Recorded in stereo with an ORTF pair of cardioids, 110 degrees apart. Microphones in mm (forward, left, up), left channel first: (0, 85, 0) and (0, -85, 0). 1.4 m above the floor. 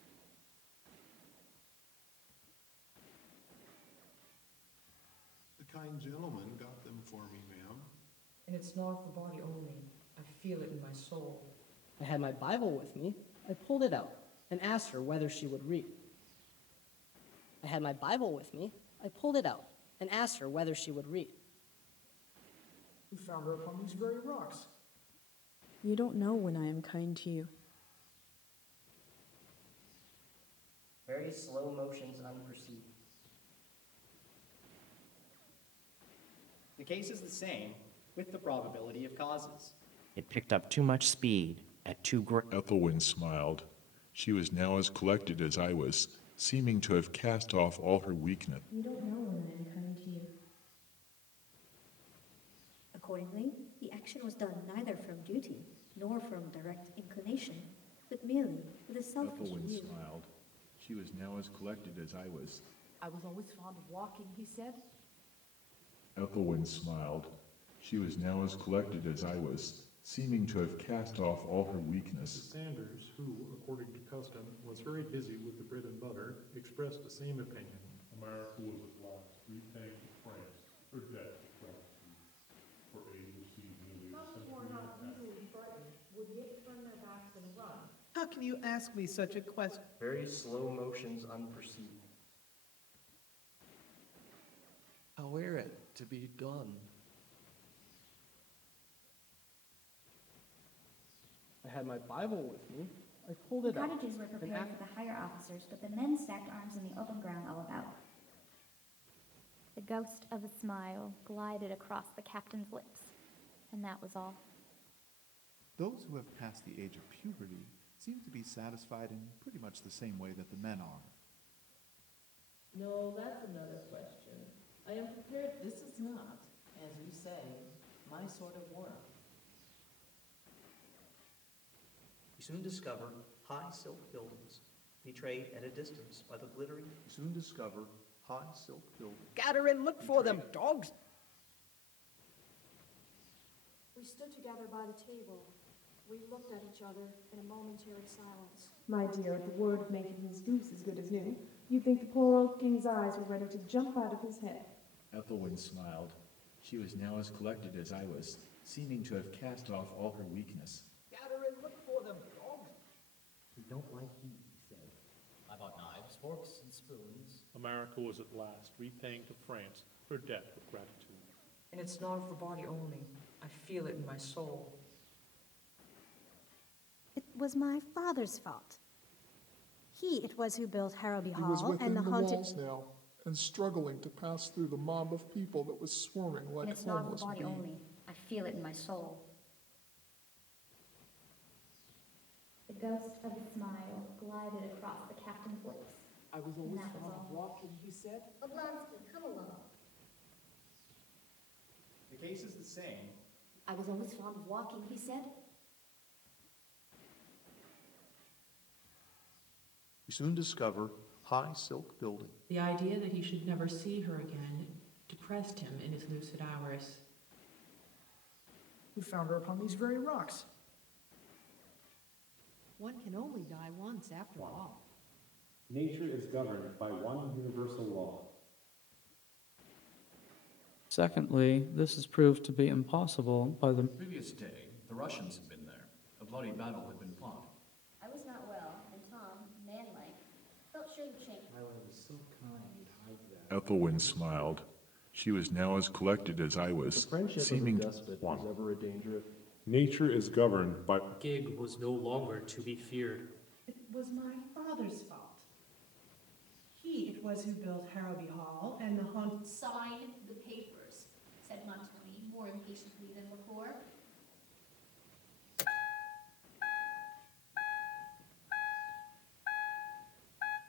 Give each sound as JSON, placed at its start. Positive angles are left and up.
{"t": 5.6, "sound": "a man speaking", "azimuth_deg": 55, "distance_m": 3.0}
{"t": 8.5, "sound": "a woman speaking", "azimuth_deg": -60, "distance_m": 6.5}
{"t": 12.0, "sound": "a man speaking", "azimuth_deg": 40, "distance_m": 0.8}
{"t": 17.6, "sound": "a man speaking", "azimuth_deg": 35, "distance_m": 0.5}
{"t": 23.1, "sound": "a man speaking", "azimuth_deg": 45, "distance_m": 6.0}
{"t": 25.8, "sound": "a woman speaking", "azimuth_deg": 25, "distance_m": 0.5}
{"t": 31.1, "sound": "a man speaking", "azimuth_deg": -15, "distance_m": 8.0}
{"t": 36.8, "sound": "a man speaking", "azimuth_deg": 50, "distance_m": 3.0}
{"t": 40.2, "sound": "a man speaking", "azimuth_deg": -45, "distance_m": 0.5}
{"t": 42.5, "sound": "a man speaking", "azimuth_deg": 45, "distance_m": 0.6}
{"t": 48.7, "sound": "a woman speaking", "azimuth_deg": 30, "distance_m": 7.0}
{"t": 52.9, "sound": "a woman speaking", "azimuth_deg": 60, "distance_m": 3.0}
{"t": 59.2, "sound": "a man speaking", "azimuth_deg": -10, "distance_m": 1.4}
{"t": 63.0, "sound": "a woman speaking", "azimuth_deg": -10, "distance_m": 2.0}
{"t": 66.2, "sound": "a man speaking", "azimuth_deg": 40, "distance_m": 1.6}
{"t": 72.2, "sound": "a man speaking", "azimuth_deg": -20, "distance_m": 4.5}
{"t": 78.1, "sound": "a man speaking", "azimuth_deg": 15, "distance_m": 8.5}
{"t": 84.1, "sound": "a woman speaking", "azimuth_deg": -25, "distance_m": 5.5}
{"t": 88.2, "sound": "a man speaking", "azimuth_deg": 60, "distance_m": 1.4}
{"t": 90.0, "sound": "a man speaking", "azimuth_deg": 10, "distance_m": 5.5}
{"t": 95.2, "sound": "a man speaking", "azimuth_deg": -70, "distance_m": 1.1}
{"t": 101.6, "sound": "a man speaking", "azimuth_deg": 10, "distance_m": 1.3}
{"t": 103.7, "sound": "a woman speaking", "azimuth_deg": -15, "distance_m": 2.5}
{"t": 109.8, "sound": "a woman speaking", "azimuth_deg": -10, "distance_m": 1.0}
{"t": 115.8, "sound": "a man speaking", "azimuth_deg": -50, "distance_m": 0.9}
{"t": 122.7, "sound": "a woman speaking", "azimuth_deg": 45, "distance_m": 4.0}
{"t": 125.6, "sound": "a woman speaking", "azimuth_deg": 25, "distance_m": 9.0}
{"t": 132.4, "sound": "a man speaking", "azimuth_deg": 0, "distance_m": 5.5}
{"t": 137.1, "sound": "a man speaking", "azimuth_deg": -25, "distance_m": 1.6}
{"t": 139.4, "sound": "a man speaking", "azimuth_deg": 50, "distance_m": 0.7}
{"t": 143.9, "sound": "a woman speaking", "azimuth_deg": 25, "distance_m": 5.5}
{"t": 148.9, "sound": "a woman speaking", "azimuth_deg": 35, "distance_m": 2.0}
{"t": 155.1, "sound": "a man speaking", "azimuth_deg": 65, "distance_m": 1.6}
{"t": 161.1, "sound": "a man speaking", "azimuth_deg": 65, "distance_m": 4.0}
{"t": 163.6, "sound": "a man speaking", "azimuth_deg": 15, "distance_m": 5.0}
{"t": 165.5, "sound": "a man speaking", "azimuth_deg": 35, "distance_m": 6.5}
{"t": 167.5, "sound": "a man speaking", "azimuth_deg": -45, "distance_m": 1.3}
{"t": 171.7, "sound": "a woman speaking", "azimuth_deg": 0, "distance_m": 4.5}
{"t": 177.2, "sound": "a woman speaking", "azimuth_deg": 20, "distance_m": 0.6}
{"t": 181.4, "sound": "a woman speaking", "azimuth_deg": -30, "distance_m": 1.3}
{"t": 186.6, "sound": "a woman speaking", "azimuth_deg": 10, "distance_m": 3.0}
{"t": 192.7, "sound": "a woman speaking", "azimuth_deg": -10, "distance_m": 6.5}
{"t": 196.3, "sound": "a woman speaking", "azimuth_deg": 45, "distance_m": 4.0}
{"t": 198.4, "sound": "a woman speaking", "azimuth_deg": 55, "distance_m": 5.5}
{"t": 202.1, "sound": "a man speaking", "azimuth_deg": -20, "distance_m": 8.5}
{"t": 203.7, "sound": "a woman speaking", "azimuth_deg": -50, "distance_m": 3.0}
{"t": 210.1, "sound": "a man speaking", "azimuth_deg": 25, "distance_m": 0.9}
{"t": 212.5, "sound": "a woman speaking", "azimuth_deg": -60, "distance_m": 5.5}
{"t": 219.0, "sound": "a man speaking", "azimuth_deg": 60, "distance_m": 2.0}
{"t": 222.8, "sound": "a woman speaking", "azimuth_deg": -45, "distance_m": 1.3}
{"t": 224.4, "sound": "a man speaking", "azimuth_deg": -35, "distance_m": 3.0}
{"t": 230.9, "sound": "a man speaking", "azimuth_deg": 40, "distance_m": 0.6}
{"t": 234.0, "sound": "a man speaking", "azimuth_deg": 0, "distance_m": 7.5}
{"t": 238.0, "sound": "a woman speaking", "azimuth_deg": -10, "distance_m": 8.5}
{"t": 241.5, "sound": "a man speaking", "azimuth_deg": -60, "distance_m": 4.5}
{"t": 243.5, "sound": "a man speaking", "azimuth_deg": -10, "distance_m": 0.9}
{"t": 246.8, "sound": "a man speaking", "azimuth_deg": 25, "distance_m": 1.5}
{"t": 248.2, "sound": "a man speaking", "azimuth_deg": 35, "distance_m": 1.0}
{"t": 251.1, "sound": "a man speaking", "azimuth_deg": 0, "distance_m": 4.5}
{"t": 253.7, "sound": "a woman speaking", "azimuth_deg": -65, "distance_m": 7.5}
{"t": 259.4, "sound": "a woman speaking", "azimuth_deg": -50, "distance_m": 9.5}
{"t": 265.6, "sound": "a chime", "azimuth_deg": 60, "distance_m": 1.0}